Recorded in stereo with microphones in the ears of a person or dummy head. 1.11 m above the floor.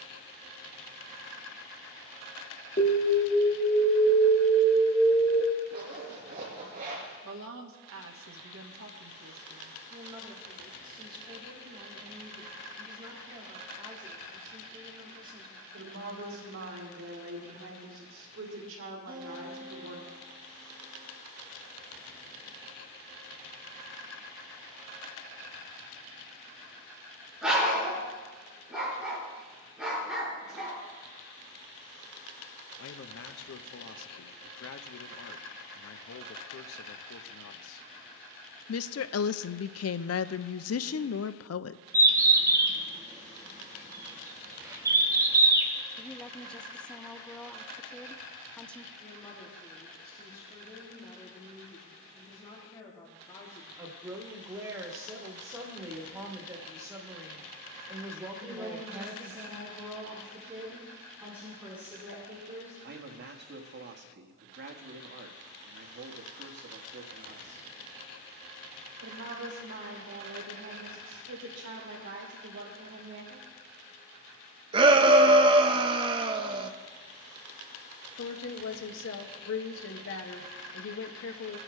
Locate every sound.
2.8 s an alarm: 35° left (ahead or behind), 1.9 m
5.7 s a zipper: 45° right (ahead or behind), 5 m
7.2 s a woman speaking: 70° right (ahead or behind), 1.6 m
9.9 s a woman speaking: 25° right (ahead or behind), 2 m
15.7 s a woman speaking: 70° right (ahead or behind), 3 m
19.1 s a guitar: 20° right (ahead or behind), 2.5 m
27.4 s a dog barking: 5° right (ahead or behind), 6 m
32.8 s a man speaking: 70° left (ahead or behind), 0.9 m
38.7 s a woman speaking: 70° left (ahead or behind), 0.6 m
41.9 s a bird: 20° right (ahead or behind), 2 m
46.0 s a woman speaking: 5° left (ahead or behind), 0.7 m
49.0 s a woman speaking: 20° left (ahead or behind), 2.5 m
53.8 s a woman speaking: 20° right (ahead or behind), 1.2 m
58.3 s a woman speaking: 10° right (ahead or behind), 7 m
62.8 s a man speaking: 55° right (ahead or behind), 1.5 m
69.0 s a woman speaking: 65° right (ahead or behind), 4 m
74.7 s a shout: 30° right (ahead or behind), 1.1 m
78.2 s a woman speaking: 70° left (ahead or behind), 1.4 m